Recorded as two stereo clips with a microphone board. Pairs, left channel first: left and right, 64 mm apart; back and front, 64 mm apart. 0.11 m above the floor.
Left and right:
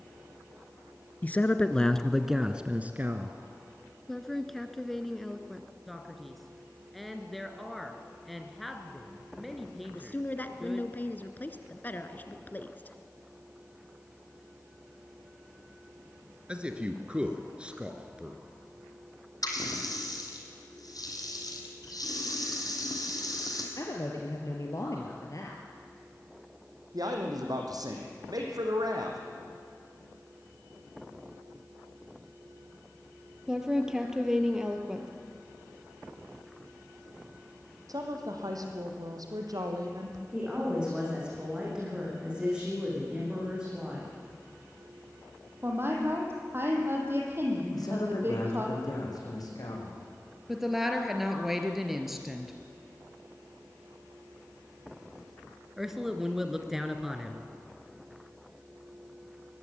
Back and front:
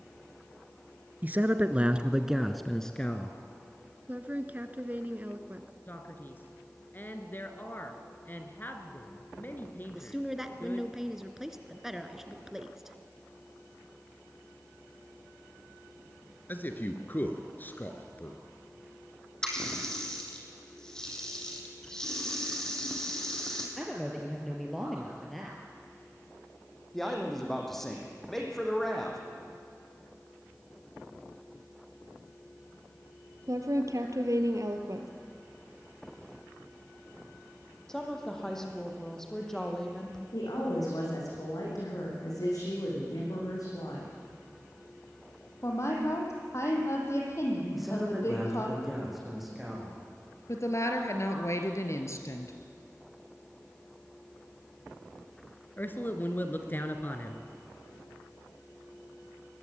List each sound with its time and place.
1.2 s a man speaking: 40° left, 1.3 m; by 3.4 s 120° right, 1.3 m
4.1 s a woman speaking: 10° left, 1.2 m
5.9 s a man speaking: straight behind, 2.0 m
9.9 s a woman speaking: 80° left, 1.3 m
16.5 s a man speaking: 150° right, 2 m
19.4 s a running tap: 100° left, 3.5 m
23.8 s a man speaking: 90° left, 2.5 m
26.9 s a man speaking: 95° right, 4.5 m
33.5 s a woman speaking: 10° right, 2.5 m
37.9 s a woman speaking: 95° right, 4 m
40.3 s a woman speaking: 165° right, 9 m
45.6 s a woman speaking: 140° right, 5 m
47.7 s a man speaking: 90° left, 7 m
50.5 s a woman speaking: 175° right, 2.5 m
55.8 s a man speaking: 170° right, 1.9 m